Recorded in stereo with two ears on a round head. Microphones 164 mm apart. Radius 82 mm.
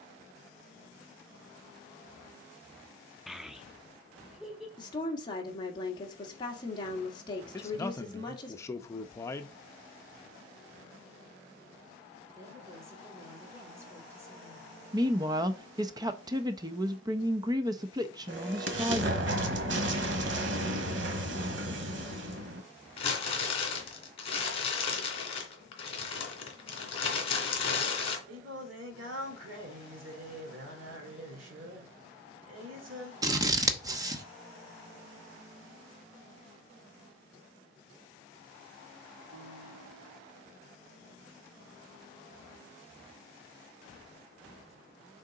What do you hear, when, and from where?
3.3 s a child speaking: centre (ahead or behind), 0.5 m; by 4.7 s 5° right (ahead or behind), 1.8 m
4.8 s a woman speaking: 25° left (ahead or behind), 1.6 m
7.5 s a man speaking: 15° left (ahead or behind), 0.6 m
12.4 s a woman speaking: 15° right (ahead or behind), 3 m
14.9 s a woman speaking: 20° right (ahead or behind), 0.5 m
18.3 s an explosion: 70° right (ahead or behind), 1.3 m
23.0 s crumpling: 30° left (ahead or behind), 2.5 m
28.3 s singing: 75° right (ahead or behind), 2 m
33.2 s scissors: 20° right (ahead or behind), 0.8 m
39.3 s a piano: 70° right (ahead or behind), 2.5 m